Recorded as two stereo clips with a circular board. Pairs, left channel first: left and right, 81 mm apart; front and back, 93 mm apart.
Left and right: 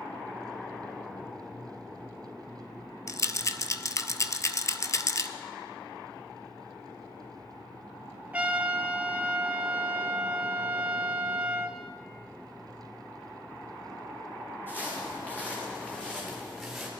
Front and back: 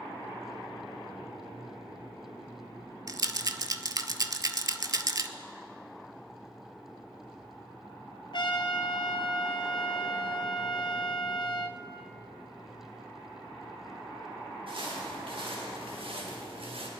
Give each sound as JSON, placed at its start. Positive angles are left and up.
{"t": 3.1, "sound": "a rattle", "azimuth_deg": 135, "distance_m": 0.6}
{"t": 8.3, "sound": "a trumpet", "azimuth_deg": -20, "distance_m": 1.0}
{"t": 14.7, "sound": "footsteps", "azimuth_deg": 155, "distance_m": 6.5}